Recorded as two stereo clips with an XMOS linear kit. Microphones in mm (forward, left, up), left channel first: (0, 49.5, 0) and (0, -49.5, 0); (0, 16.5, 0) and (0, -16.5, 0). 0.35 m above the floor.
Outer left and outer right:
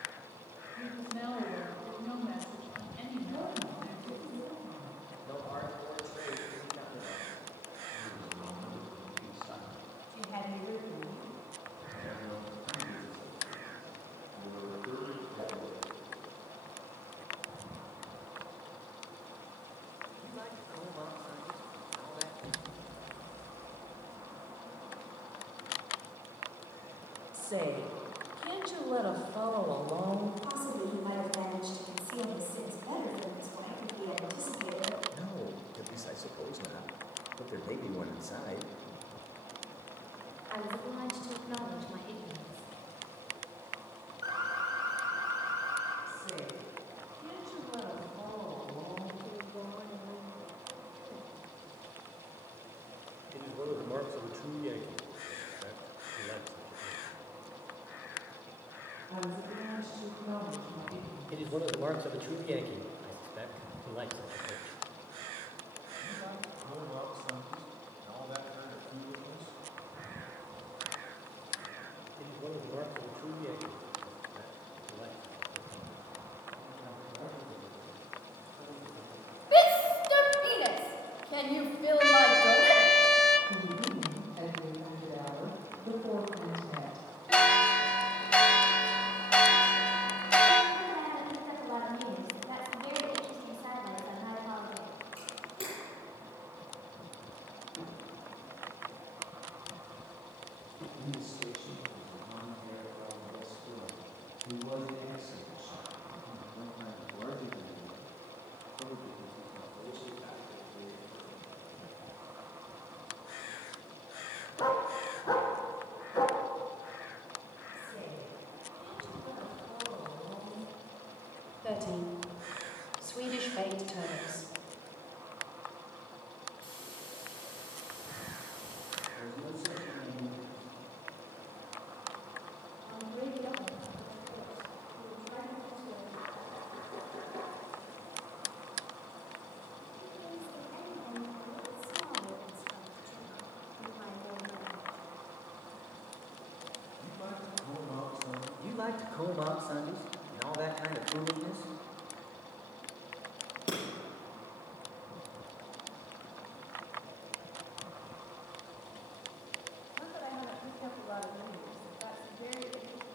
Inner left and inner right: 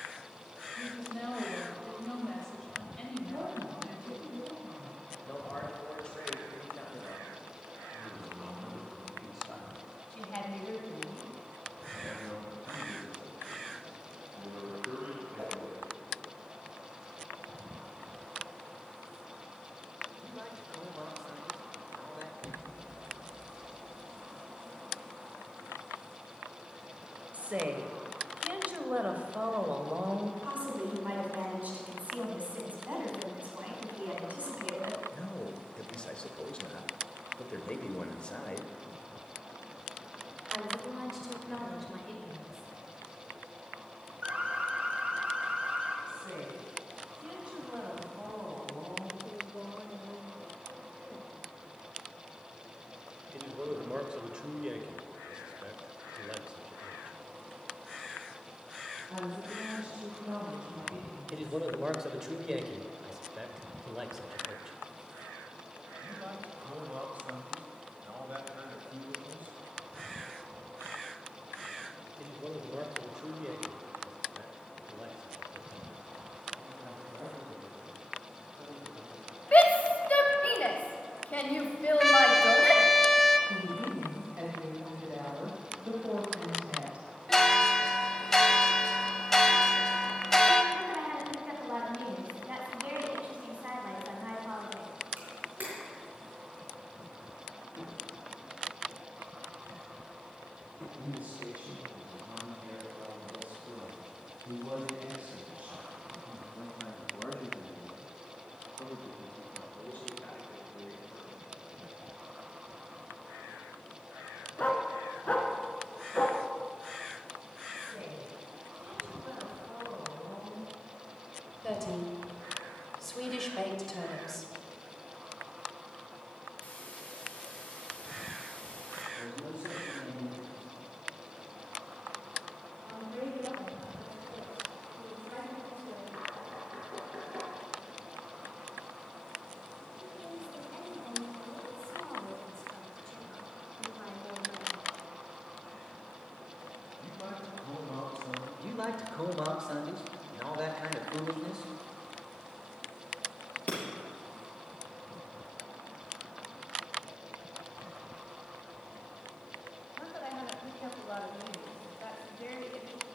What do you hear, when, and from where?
0.8 s a woman speaking: 15° left (ahead or behind), 1.7 m
3.3 s a woman speaking: 55° right (ahead or behind), 2 m
5.2 s a man speaking: 35° left (ahead or behind), 1.6 m
7.9 s a man speaking: 5° right (ahead or behind), 2.5 m
10.1 s a woman speaking: 30° left (ahead or behind), 2.5 m
11.9 s a man speaking: 60° right (ahead or behind), 5.5 m
15.4 s a whoosh: 60° right (ahead or behind), 3 m
20.2 s a man speaking: 10° right (ahead or behind), 0.9 m
22.4 s an explosion: 85° right, 1.9 m
27.3 s a woman speaking: 50° right (ahead or behind), 1.2 m
30.4 s a woman speaking: 55° right (ahead or behind), 3 m
35.1 s a man speaking: 35° left (ahead or behind), 1.0 m
40.5 s a woman speaking: centre (ahead or behind), 1.6 m
44.2 s an alarm: 45° right (ahead or behind), 1.6 m
46.1 s a woman speaking: 35° right (ahead or behind), 2.5 m
49.2 s a woman speaking: 10° right (ahead or behind), 1.1 m
53.3 s a man speaking: 25° right (ahead or behind), 1.0 m
59.1 s a woman speaking: 40° right (ahead or behind), 5 m
61.3 s a man speaking: 15° right (ahead or behind), 1.1 m
66.0 s a man speaking: 50° right (ahead or behind), 1.9 m
72.2 s a man speaking: 25° right (ahead or behind), 1.0 m
76.6 s a man speaking: 50° right (ahead or behind), 5.5 m
79.5 s a shout: 55° left (ahead or behind), 1.8 m
82.0 s a trumpet: centre (ahead or behind), 1.0 m
83.5 s a woman speaking: 45° right (ahead or behind), 1.7 m
87.3 s a bell: 10° left (ahead or behind), 1.1 m
90.7 s a woman speaking: 45° right (ahead or behind), 3 m
95.2 s a camera shutter: 70° right (ahead or behind), 4.5 m
97.8 s a cupboard door: 25° right (ahead or behind), 3.5 m
101.0 s a man speaking: 60° right (ahead or behind), 2.0 m
106.5 s a man speaking: 50° left (ahead or behind), 3 m
109.8 s a man speaking: 50° left (ahead or behind), 4 m
114.6 s a dog barking: 45° left (ahead or behind), 1.5 m
117.8 s a woman speaking: 70° right (ahead or behind), 4 m
121.6 s a woman speaking: 10° left (ahead or behind), 1.7 m
126.6 s a hiss: 60° left (ahead or behind), 3 m
129.1 s a man speaking: 30° right (ahead or behind), 5 m
132.8 s a woman speaking: 65° right (ahead or behind), 5 m
136.1 s knocking: 50° right (ahead or behind), 5 m
140.0 s a woman speaking: 25° left (ahead or behind), 2.0 m
147.0 s a man speaking: 40° left (ahead or behind), 2 m
148.6 s a man speaking: 25° right (ahead or behind), 1.0 m
153.7 s breaking glass: 50° left (ahead or behind), 3.5 m
160.0 s a woman speaking: 40° left (ahead or behind), 1.4 m